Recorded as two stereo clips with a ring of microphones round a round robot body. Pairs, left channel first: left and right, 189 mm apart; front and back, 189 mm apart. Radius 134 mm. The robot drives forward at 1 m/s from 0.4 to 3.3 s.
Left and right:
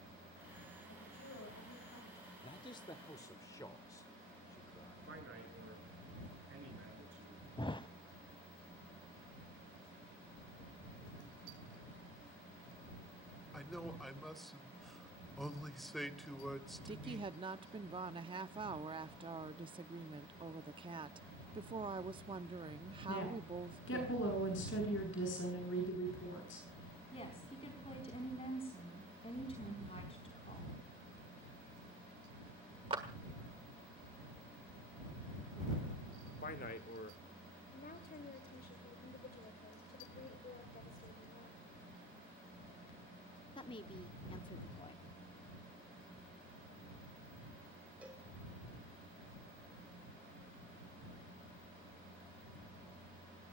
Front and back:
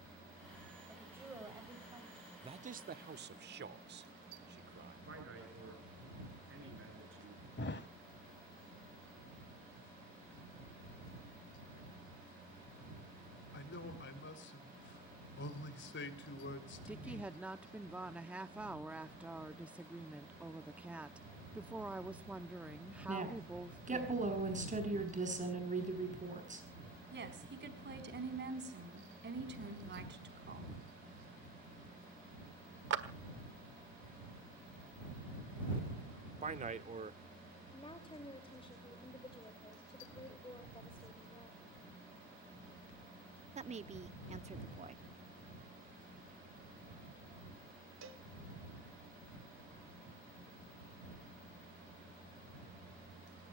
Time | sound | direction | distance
0.9 | a woman speaking | 100° left | 3 m
2.4 | a man speaking | 135° left | 0.7 m
5.1 | a man speaking | 135° right | 10 m
7.6 | a thud | 25° left | 1.3 m
13.5 | a man speaking | straight ahead | 3 m
16.9 | a woman speaking | 105° right | 0.6 m
23.1 | a woman speaking | 135° left | 8 m
27.1 | a woman speaking | 160° left | 4.5 m
32.9 | a clap | 160° right | 1.4 m
36.4 | a man speaking | 135° left | 1.4 m
37.7 | a woman speaking | 60° left | 2.5 m
43.5 | a woman speaking | 145° left | 0.8 m
48.0 | a cowbell | 175° right | 1.9 m